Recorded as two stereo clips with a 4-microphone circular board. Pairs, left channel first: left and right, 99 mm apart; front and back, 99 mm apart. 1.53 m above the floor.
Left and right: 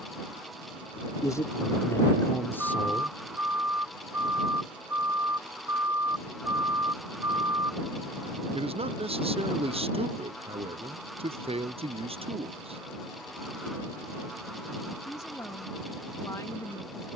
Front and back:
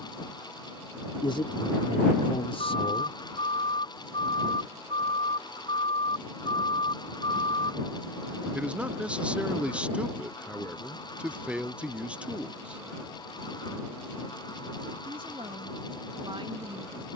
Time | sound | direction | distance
1.2 | a man speaking | 35° left | ?
2.6 | a siren | 15° right | ?
8.5 | a man speaking | 100° right | ?
15.1 | a woman speaking | 150° left | ?